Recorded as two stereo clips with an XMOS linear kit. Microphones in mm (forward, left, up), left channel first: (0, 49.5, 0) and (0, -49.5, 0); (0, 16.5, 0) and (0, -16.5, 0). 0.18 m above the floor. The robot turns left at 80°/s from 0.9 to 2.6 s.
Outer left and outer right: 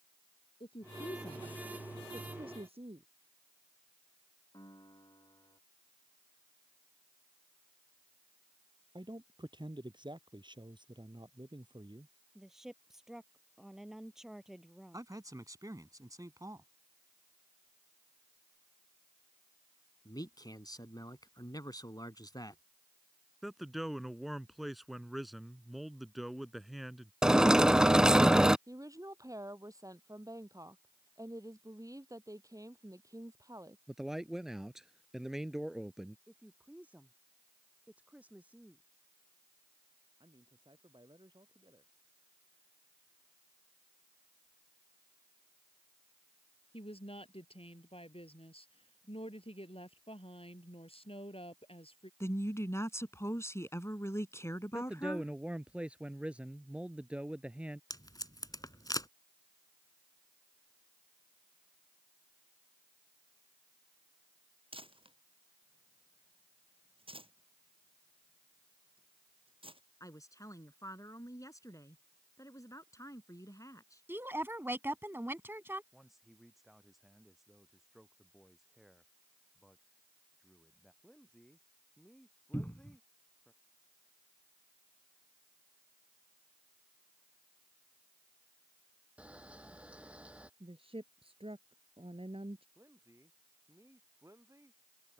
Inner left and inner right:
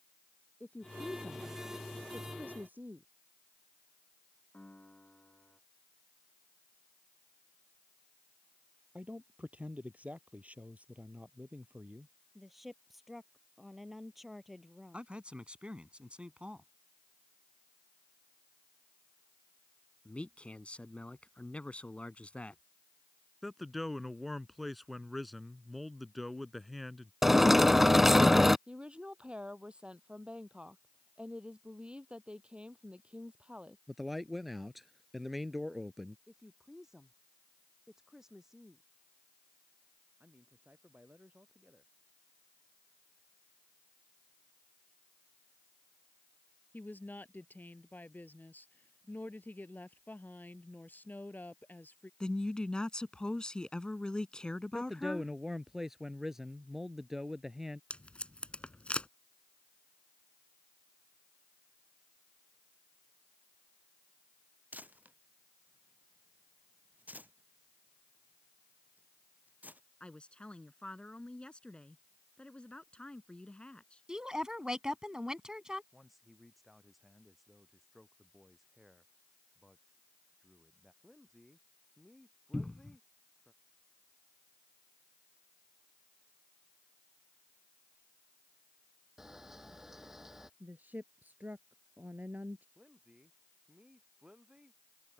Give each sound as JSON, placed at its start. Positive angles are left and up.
{"t": 0.6, "sound": "a woman speaking", "side_deg": 60}
{"t": 4.5, "sound": "a piano", "side_deg": 40}
{"t": 8.9, "sound": "a man speaking", "side_deg": -50}
{"t": 12.3, "sound": "a woman speaking", "side_deg": -5}
{"t": 14.9, "sound": "a man speaking", "side_deg": -35}
{"t": 20.1, "sound": "a man speaking", "side_deg": 40}
{"t": 23.4, "sound": "a man speaking", "side_deg": 0}
{"t": 27.2, "sound": "a drill", "side_deg": -10}
{"t": 28.7, "sound": "a woman speaking", "side_deg": -35}
{"t": 33.9, "sound": "a man speaking", "side_deg": -5}
{"t": 36.3, "sound": "a woman speaking", "side_deg": -15}
{"t": 40.2, "sound": "a man speaking", "side_deg": -50}
{"t": 46.7, "sound": "a woman speaking", "side_deg": 70}
{"t": 52.2, "sound": "a woman speaking", "side_deg": 25}
{"t": 54.7, "sound": "a man speaking", "side_deg": -10}
{"t": 57.9, "sound": "tape being pulled", "side_deg": 40}
{"t": 64.7, "sound": "crumpling", "side_deg": -60}
{"t": 70.0, "sound": "a woman speaking", "side_deg": 35}
{"t": 74.1, "sound": "a woman speaking", "side_deg": -25}
{"t": 75.9, "sound": "a man speaking", "side_deg": 0}
{"t": 81.0, "sound": "a man speaking", "side_deg": 5}
{"t": 82.5, "sound": "a cupboard door", "side_deg": 20}
{"t": 89.2, "sound": "a camera shutter", "side_deg": -10}
{"t": 90.6, "sound": "a woman speaking", "side_deg": -70}
{"t": 92.8, "sound": "a man speaking", "side_deg": -30}